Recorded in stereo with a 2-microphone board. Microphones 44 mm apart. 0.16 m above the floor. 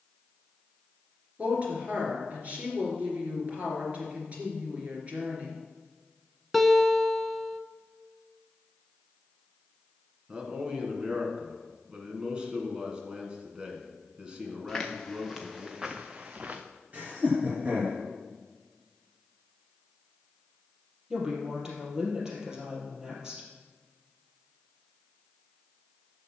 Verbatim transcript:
Go to her, and she will give you power to continue your journey. Not only in America, but in most civilized lands today, has seen a rapid growth of... You'll be wanting a lunatic asylum next.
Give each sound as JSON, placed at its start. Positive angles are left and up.
{"t": 1.4, "sound": "a woman speaking", "side_deg": -35, "distance_m": 3.0}
{"t": 6.5, "sound": "a guitar", "side_deg": -5, "distance_m": 0.9}
{"t": 10.3, "sound": "a man speaking", "side_deg": -25, "distance_m": 2.0}
{"t": 14.7, "sound": "footsteps", "side_deg": 10, "distance_m": 1.6}
{"t": 16.9, "sound": "laughter", "side_deg": -40, "distance_m": 2.5}
{"t": 21.1, "sound": "a woman speaking", "side_deg": -15, "distance_m": 3.5}